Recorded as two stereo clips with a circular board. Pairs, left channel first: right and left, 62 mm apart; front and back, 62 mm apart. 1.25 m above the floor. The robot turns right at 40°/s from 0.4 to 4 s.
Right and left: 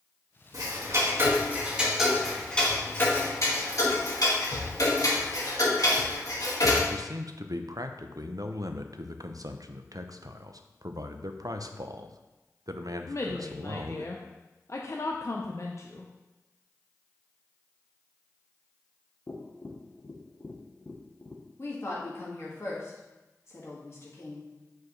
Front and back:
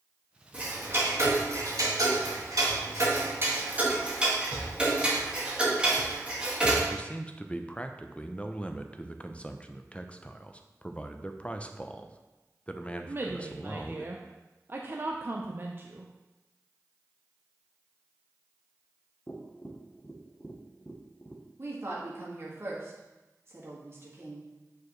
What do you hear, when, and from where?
0.5 s ticking: 115° left, 2.0 m; by 6.8 s 105° right, 2.0 m
6.9 s a man speaking: 70° left, 0.6 m
13.1 s a woman speaking: 130° right, 0.5 m
19.3 s tapping: 50° right, 1.0 m
21.6 s a woman speaking: 135° right, 1.8 m